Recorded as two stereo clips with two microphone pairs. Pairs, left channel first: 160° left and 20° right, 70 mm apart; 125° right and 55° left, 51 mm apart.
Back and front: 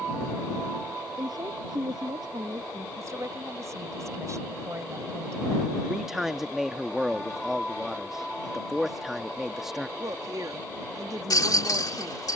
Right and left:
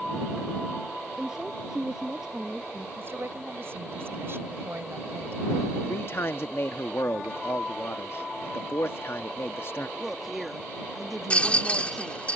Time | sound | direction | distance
1.2 | a woman speaking | 20° right | ?
3.0 | a woman speaking | 20° left | ?
5.8 | a man speaking | 105° right | ?
10.0 | a woman speaking | 25° right | ?
11.3 | a rattle | 175° left | ?